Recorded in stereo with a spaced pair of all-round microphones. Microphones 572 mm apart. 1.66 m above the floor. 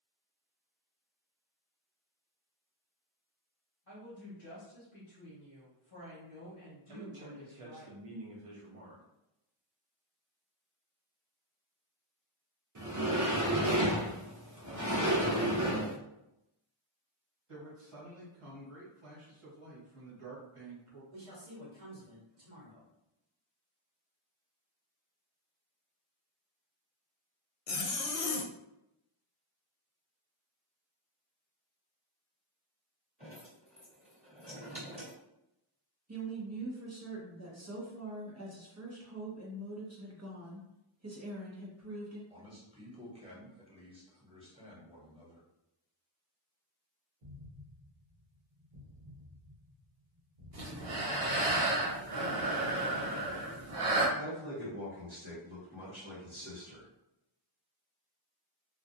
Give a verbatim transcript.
I will do justice between you, for I know and do what is right. I'm trying to catch the meaning of his remark. There would suddenly come great flashes of light from the dark bank toward... We shall see what comes of it tomorrow. He only knew for certain that so far as his first hope and motives had gone, his errand had proved it. Honest people can at least understand one another. The half-legged walking stick looked much like his sister.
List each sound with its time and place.
3.9 s a woman speaking: 65° left (ahead or behind), 0.9 m
6.9 s a man speaking: 70° right (ahead or behind), 0.7 m
12.8 s a sliding door: 35° right (ahead or behind), 0.6 m
17.5 s a man speaking: 65° right (ahead or behind), 1.3 m
21.1 s a man speaking: 80° right, 1.1 m
27.7 s a zipper: 75° left (ahead or behind), 0.5 m
33.2 s dripping: 10° right (ahead or behind), 1.6 m
36.1 s a woman speaking: 30° right (ahead or behind), 0.7 m
42.3 s a man speaking: 10° right (ahead or behind), 0.8 m
47.2 s an explosion: 70° right (ahead or behind), 1.1 m
50.5 s breathing: 80° right, 0.8 m
54.2 s a man speaking: 25° right (ahead or behind), 1.0 m